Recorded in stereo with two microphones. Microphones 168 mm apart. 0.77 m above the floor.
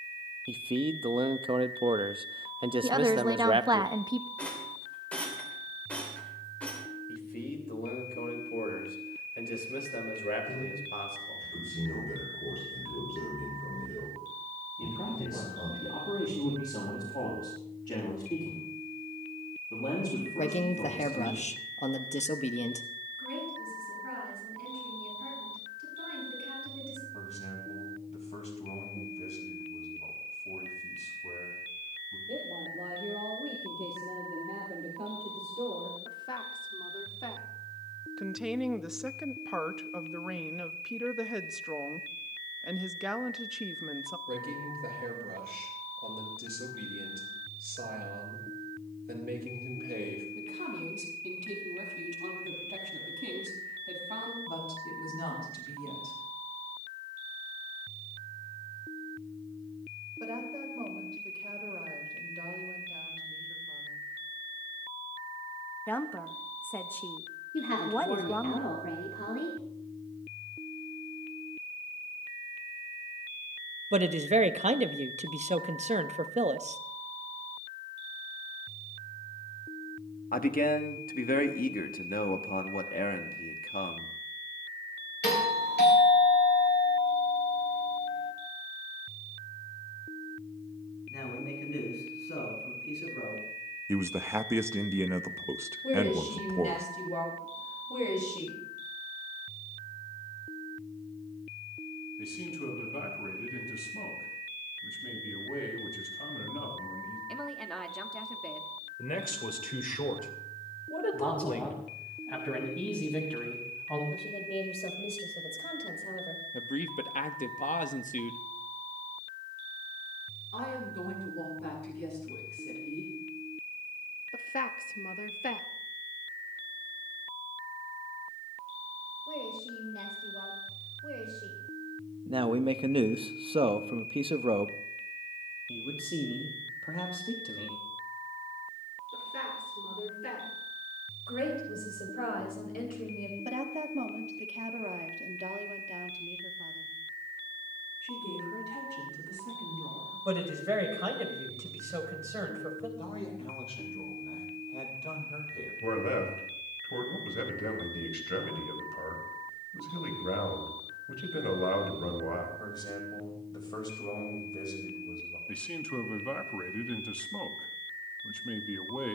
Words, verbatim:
We feed the linen-coated porters and dismiss the others them lay as down raptors. Flat and peep. We feed the linen-coated porters and dismiss them as rapidly as possible. You could see no better course than to observe him from the hill. In practice, the operation would be somewhat as follows, generally speaking. The lens would first breaking the hairbrush on the disobedient. Great was his surprise on entering the apartment to find the captain had disappeared. For example, the first dwelling we visited was about forty feet square. It might lie here all week in case none of them happen to come to the store. Facts, mother, facts. Containing the second part of the reign of Peter the Headstrong and his gallant achievements. Breaking the hairbrush on the disobedient scion, then making him pay. The communes, in taking refuge under the protection of the kings, had found, but it was not to be yet. But at that moment, the cab arrived, and Dolly went down to meet her father. Jumper, said she. You haven't what worn is wrong it out already, Polly? But it is very kind of you to be so concerned for Phyllis. I began to be very eager to know upon what errand he had come. Now we make a noose, so, from a piece of rope. He was the happiest Indian at the post. Where and is was she, you nasty whelp? Where is she? They seem to have evaporated into smoke, which may be a way which is common enough among these. Emily and I jumped out of bed. The next was too short. What a Lancelot, after an easy victory, although she had made herself mistress of its contents, however. A brief but active pause ensued. I am going to walk back to Guestwick, said he. Facts, mother, facts. Where is she, you nasty whelp? Where is she? Now we make a noose, so, from a piece of rope. He would see me, perhaps speak to me. Facts, mother, facts. Great was the surprise on entering the... But at that moment, the cab arrived, and Dolly went down to meet her father. She gave her attention to the second drawer. But it is very kind of you to be so concerned for Phyllis. Darya Alexandrovna had done her hair. Where I left, toward what was evidently the extremity of the park, was hilly ground, which had been allowed to run wild. For example, the first dwelling we visited was... They seem to have evaporated into smoke, which may be a way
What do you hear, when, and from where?
0.5 s a man speaking: 30° right (ahead or behind), 0.5 m
2.8 s a woman speaking: 25° right (ahead or behind), 0.6 m
4.4 s a rattle: 10° left (ahead or behind), 3 m
7.1 s a man speaking: 65° left (ahead or behind), 3.5 m
10.5 s a man speaking: 45° left (ahead or behind), 8.5 m
14.8 s a man speaking: 50° left (ahead or behind), 5 m
20.4 s a man speaking: 40° left (ahead or behind), 0.9 m
23.2 s a woman speaking: 60° right (ahead or behind), 8.5 m
27.1 s a man speaking: 45° left (ahead or behind), 5 m
32.3 s a woman speaking: 35° right (ahead or behind), 2.5 m
36.0 s a woman speaking: 30° left (ahead or behind), 1.8 m
38.2 s a woman speaking: 5° right (ahead or behind), 0.6 m
44.3 s a man speaking: 65° right (ahead or behind), 4.5 m
50.4 s a man speaking: 45° right (ahead or behind), 4.5 m
54.5 s a woman speaking: 65° left (ahead or behind), 6.5 m
60.2 s a woman speaking: 25° right (ahead or behind), 3.5 m
65.9 s a woman speaking: 10° left (ahead or behind), 0.9 m
67.5 s a woman speaking: 60° left (ahead or behind), 1.9 m
73.9 s a woman speaking: 40° right (ahead or behind), 0.6 m
80.3 s a man speaking: 55° left (ahead or behind), 1.0 m
85.2 s a doorbell: 75° left (ahead or behind), 5 m
91.1 s a man speaking: 75° left (ahead or behind), 6.5 m
93.9 s a man speaking: 15° right (ahead or behind), 0.6 m
95.8 s a woman speaking: 50° left (ahead or behind), 5 m
102.2 s a man speaking: 70° left (ahead or behind), 4.5 m
107.3 s a woman speaking: 5° left (ahead or behind), 1.3 m
109.0 s a man speaking: 50° left (ahead or behind), 2 m
111.1 s a man speaking: 10° left (ahead or behind), 5 m
114.1 s a woman speaking: 35° left (ahead or behind), 3 m
116.5 s a man speaking: 50° left (ahead or behind), 0.8 m
120.5 s a woman speaking: 80° left, 8.5 m
124.3 s a woman speaking: 55° left (ahead or behind), 0.8 m
129.3 s a woman speaking: 60° left (ahead or behind), 2.5 m
132.3 s a man speaking: 30° right (ahead or behind), 0.6 m
135.7 s a man speaking: 35° left (ahead or behind), 1.6 m
139.1 s a woman speaking: 55° left (ahead or behind), 9 m
141.3 s a woman speaking: 60° left (ahead or behind), 3 m
143.4 s a woman speaking: 40° right (ahead or behind), 1.5 m
148.0 s a woman speaking: 80° left, 6.5 m
150.2 s a woman speaking: 15° right (ahead or behind), 3.5 m
153.0 s a man speaking: 35° left (ahead or behind), 3.5 m
155.8 s a man speaking: 80° left, 3 m
162.6 s a man speaking: 25° left (ahead or behind), 4 m
165.5 s a man speaking: 5° left (ahead or behind), 1.1 m